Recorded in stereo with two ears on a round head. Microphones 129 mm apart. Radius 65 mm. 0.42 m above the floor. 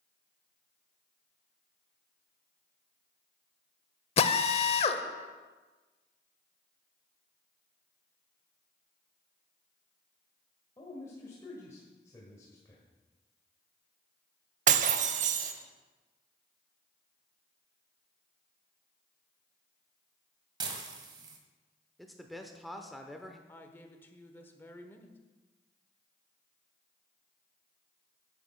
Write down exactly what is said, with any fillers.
"Oh, Mister Sturgis," said Missus Penn. "It's the best toss I've ever had." "I gave it to you this very minute."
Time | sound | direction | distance
4.2 | a drill | 45° left (ahead or behind) | 0.7 m
10.8 | a man speaking | 20° left (ahead or behind) | 1.8 m
14.7 | breaking glass | 50° right (ahead or behind) | 0.7 m
20.6 | dishes clattering | 30° right (ahead or behind) | 1.6 m
22.0 | a man speaking | centre (ahead or behind) | 0.8 m
23.5 | a woman speaking | 15° left (ahead or behind) | 1.0 m